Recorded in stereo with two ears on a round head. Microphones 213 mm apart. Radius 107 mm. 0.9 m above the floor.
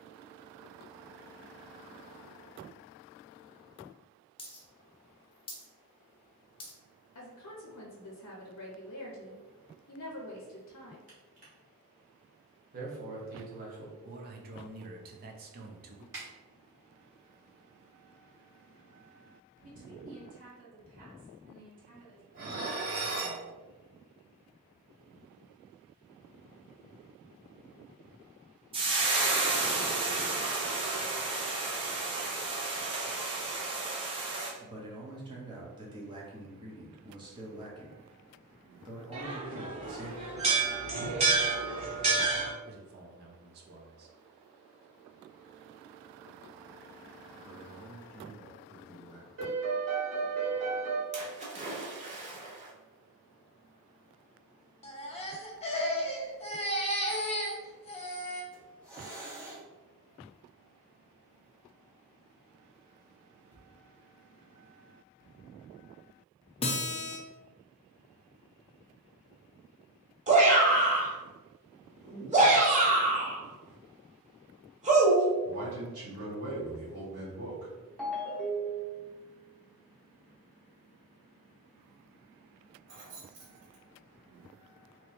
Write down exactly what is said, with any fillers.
As a consequence of this habit of regularity, he never wasted time. Therefore, the intellectual... Or I draw nearer to that stone too. Between the attack of the past and the attack of the But it almost turned out that the lacking ingredient was still lacking. Though it only became the same. Isn't falling out in this wise. She run away when the old man woke.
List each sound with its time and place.
4.4 s a dropped coin: 20° left (ahead or behind), 0.8 m
7.2 s a woman speaking: 60° left (ahead or behind), 0.7 m
11.1 s crushing: 35° right (ahead or behind), 1.5 m
12.7 s a man speaking: 40° right (ahead or behind), 1.3 m
14.1 s a man speaking: 40° right (ahead or behind), 0.6 m
16.1 s a snare drum: 15° right (ahead or behind), 1.4 m
19.6 s a woman speaking: 35° right (ahead or behind), 1.6 m
22.3 s dishes clattering: 35° right (ahead or behind), 1.4 m
28.7 s frying: 25° right (ahead or behind), 0.9 m
34.6 s a man speaking: 20° right (ahead or behind), 1.1 m
39.1 s a bell: 25° right (ahead or behind), 1.1 m
42.6 s a man speaking: 45° right (ahead or behind), 0.7 m
47.3 s a man speaking: 20° right (ahead or behind), 0.7 m
49.4 s a piano: 55° right (ahead or behind), 1.2 m
51.1 s a splash: 30° right (ahead or behind), 1.0 m
54.8 s a baby crying: 25° left (ahead or behind), 0.5 m
58.5 s a hiss: 5° left (ahead or behind), 1.3 m
63.5 s a cupboard door: 25° right (ahead or behind), 0.8 m
66.6 s a guitar: 25° left (ahead or behind), 0.5 m
70.3 s a shout: 30° right (ahead or behind), 1.2 m
75.4 s a man speaking: 65° right (ahead or behind), 2.0 m
78.0 s a ringtone: 5° left (ahead or behind), 0.7 m
82.9 s keys jangling: 70° right (ahead or behind), 1.3 m